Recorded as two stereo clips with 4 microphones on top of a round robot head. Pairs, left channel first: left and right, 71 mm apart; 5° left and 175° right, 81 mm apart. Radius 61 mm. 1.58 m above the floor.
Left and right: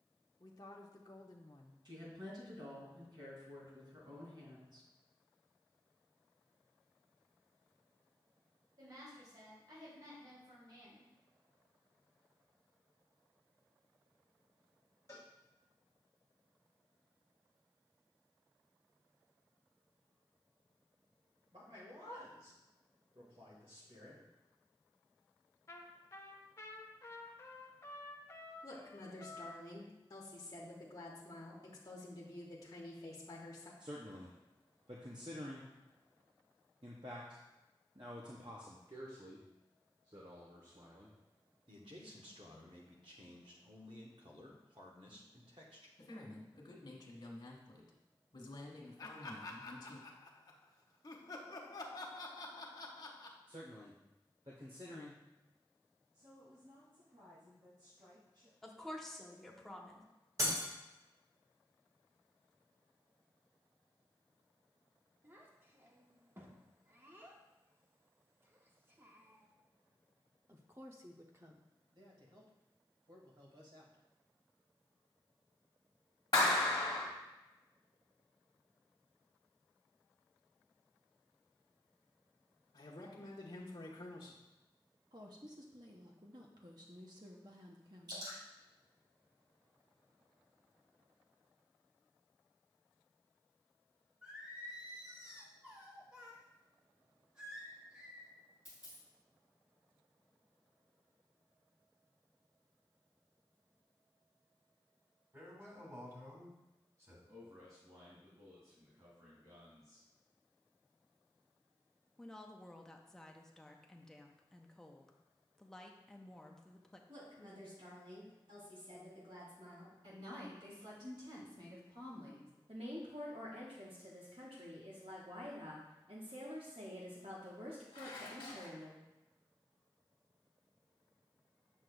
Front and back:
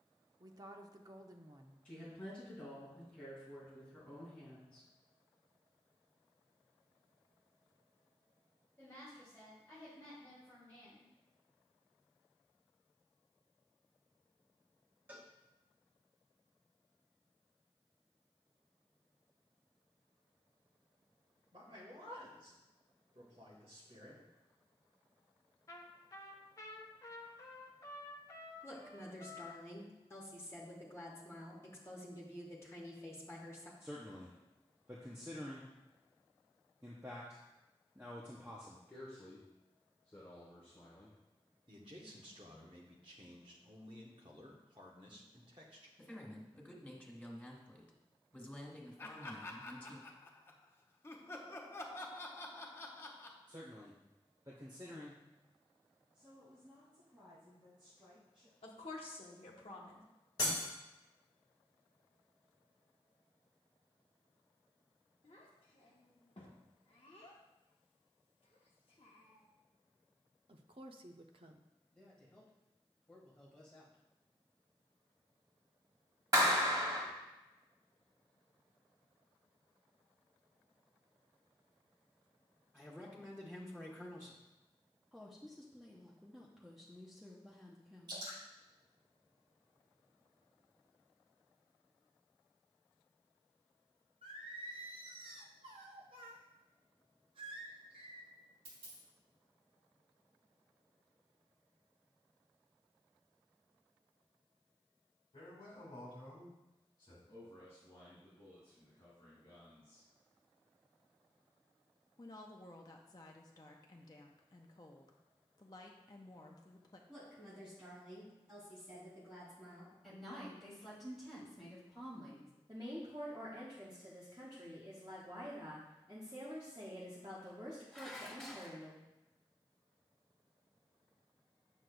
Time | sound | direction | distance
0.4 | a woman speaking | 140° left | 0.6 m
1.9 | a woman speaking | 75° right | 3 m
8.8 | a woman speaking | 65° right | 3 m
15.1 | a cowbell | 130° left | 1.0 m
21.5 | a man speaking | 135° right | 2 m
25.7 | a trumpet | 45° left | 0.6 m
28.6 | a woman speaking | 60° left | 1.0 m
33.8 | a man speaking | 110° right | 0.6 m
38.9 | a man speaking | 65° right | 1.2 m
41.7 | a man speaking | 130° right | 1.0 m
46.0 | a man speaking | 80° left | 1.4 m
49.0 | laughter | 60° left | 1.0 m
53.5 | a man speaking | 125° right | 0.9 m
56.1 | a woman speaking | 100° right | 2.5 m
58.6 | a woman speaking | straight ahead | 1.2 m
60.4 | breaking glass | 55° right | 3 m
65.2 | a child speaking | 35° right | 1.2 m
70.5 | a woman speaking | 155° right | 0.5 m
71.9 | a man speaking | 80° right | 1.7 m
76.3 | a clap | 145° left | 1.5 m
82.7 | a man speaking | 90° left | 1.0 m
85.1 | a woman speaking | 90° right | 0.7 m
88.1 | dripping | 130° right | 1.8 m
94.2 | singing | 170° right | 0.7 m
98.7 | a dropped coin | 165° right | 2.5 m
105.3 | a man speaking | 40° right | 2.5 m
107.3 | a man speaking | 55° right | 2.5 m
112.2 | a woman speaking | 10° left | 0.6 m
117.1 | a woman speaking | 95° right | 3.5 m
120.0 | a woman speaking | 90° right | 2.5 m
122.7 | a woman speaking | 115° right | 1.0 m
127.9 | dishes clattering | 90° left | 1.2 m